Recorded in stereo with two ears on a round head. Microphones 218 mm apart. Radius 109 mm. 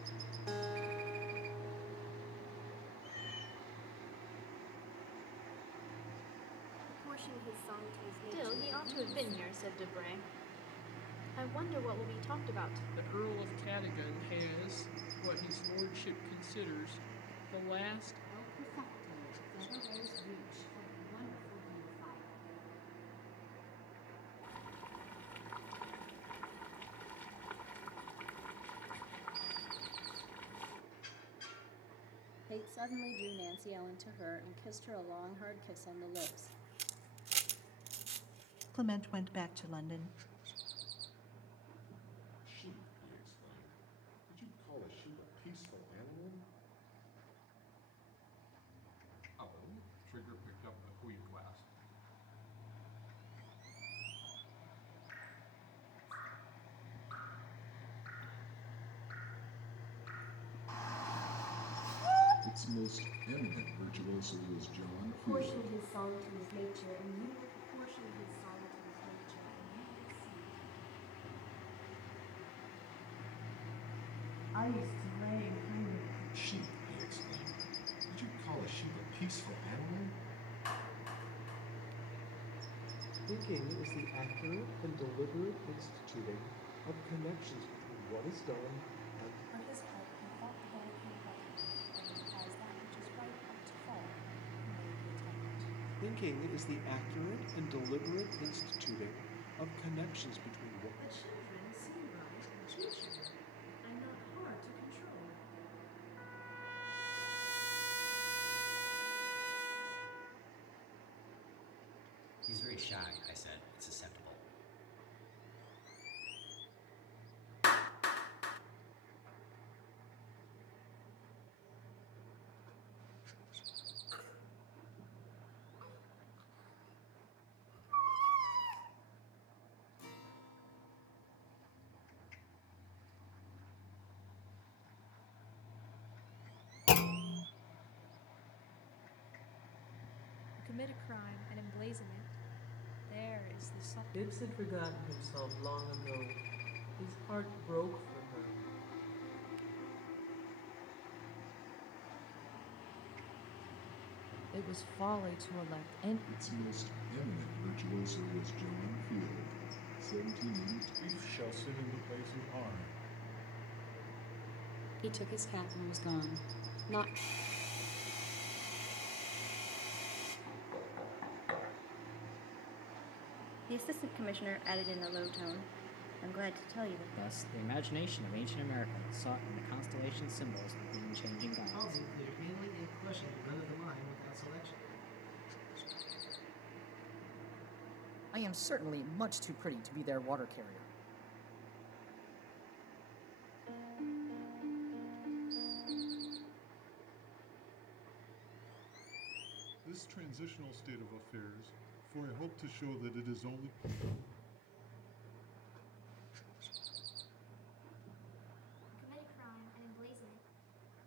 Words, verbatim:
His song to his Still, he ought to have been here, said Debray. I wonder what will be talked about. The Earl of Cadogan has what his lordship considers the last Kate suddenly drew Nancy Ellen to her and kissed her a long, hard kiss on the lips. Clement went back to London. Sheep, he exclaimed. Did you call a sheep a peaceful animal? Oh, Trigger picked up the wheat glass. Its most eminent virtuoso is John Field. Proportion his song to his nature, and you will proportion his song to his nature, and you will see. I used to lay and kind of... Sheep, he exclaimed. Did you call a sheep a peaceful animal? Thinking is the accurate and deliberate instituting of connections between what is done and... For his part, he thought the better came better, and as that which is right ought to fall, he made the attempt. Thinking is the accurate and deliberate instituting of connections between what... The children seem right intuition, and not hard to control. He's very shy, I said. It's susceptible. Commit a crime and emblazon it. There is the song. Bibbs had forgotten himself long ago. His heart broke for her. It was folly to elect any. Its most eminent virtuoso was John Field, seventeen eighty-two. We shall sit in the place of honor. He took his cap and was gone. Not. The assistant commissioner added in a low tone, I'm glad to tell you that... Thus, the imagination of ancient America sought in the constellation symbols of the unchanging gods. Also, there mainly a question of none of the mind without selection. I am certainly much too pretty to be their water carrier. This transitional state of affairs, for I hope to show that it is only... Commit a crime and emblazon it.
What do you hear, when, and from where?
0.5 s a guitar: centre (ahead or behind), 1.3 m
3.0 s a cat meowing: 70° left (ahead or behind), 7.5 m
6.9 s a woman speaking: 10° right (ahead or behind), 1.4 m
8.3 s a woman speaking: 5° left (ahead or behind), 3 m
13.0 s a woman speaking: 40° left (ahead or behind), 1.2 m
18.3 s a woman speaking: 15° left (ahead or behind), 6.5 m
24.4 s boiling: 10° left (ahead or behind), 1.9 m
30.9 s a squeak: 80° left, 8.5 m
32.5 s a woman speaking: 15° right (ahead or behind), 1.4 m
36.1 s a camera shutter: 25° right (ahead or behind), 1.3 m
38.7 s a woman speaking: 5° left (ahead or behind), 0.9 m
42.5 s a man speaking: 45° left (ahead or behind), 2.5 m
49.4 s a man speaking: 80° left, 5.5 m
55.1 s dripping: 85° left, 6.5 m
60.7 s a shout: 10° left (ahead or behind), 6 m
62.4 s a man speaking: 25° left (ahead or behind), 7.5 m
65.1 s a woman speaking: 15° left (ahead or behind), 2.5 m
67.5 s a woman speaking: 10° left (ahead or behind), 6.5 m
74.5 s a woman speaking: 65° left (ahead or behind), 3.5 m
76.3 s a man speaking: 75° left (ahead or behind), 6 m
80.7 s a clap: 30° left (ahead or behind), 4.5 m
83.3 s a man speaking: 15° left (ahead or behind), 2.0 m
89.5 s a woman speaking: 20° right (ahead or behind), 5 m
96.0 s a man speaking: 25° left (ahead or behind), 1.9 m
101.0 s a woman speaking: 45° left (ahead or behind), 9 m
106.2 s a trumpet: 5° right (ahead or behind), 1.1 m
112.5 s a man speaking: 45° left (ahead or behind), 4 m
117.6 s a clap: 45° left (ahead or behind), 1.4 m
124.1 s a baby crying: 20° right (ahead or behind), 4.5 m
130.0 s a guitar: 65° left (ahead or behind), 1.9 m
136.9 s a clunk: 70° left (ahead or behind), 0.6 m
140.6 s a woman speaking: 35° left (ahead or behind), 1.0 m
144.1 s a woman speaking: 10° left (ahead or behind), 2.5 m
148.1 s a piano: 85° left, 2.5 m
154.5 s a woman speaking: 20° left (ahead or behind), 0.6 m
156.3 s a man speaking: 30° left (ahead or behind), 5 m
161.0 s a man speaking: 10° right (ahead or behind), 2.5 m
165.0 s a woman speaking: 25° left (ahead or behind), 1.8 m
167.2 s a hair dryer: 25° left (ahead or behind), 3.5 m
170.5 s knocking: 20° left (ahead or behind), 5 m
173.7 s a woman speaking: 5° right (ahead or behind), 1.4 m
177.2 s a man speaking: 35° left (ahead or behind), 0.7 m
181.7 s a man speaking: 75° left (ahead or behind), 6 m
188.3 s a man speaking: 15° right (ahead or behind), 0.5 m
193.7 s a piano: 30° right (ahead or behind), 0.6 m
199.8 s a man speaking: 35° right (ahead or behind), 0.9 m
203.8 s a thud: 35° left (ahead or behind), 4.5 m
208.9 s a woman speaking: 80° left, 8 m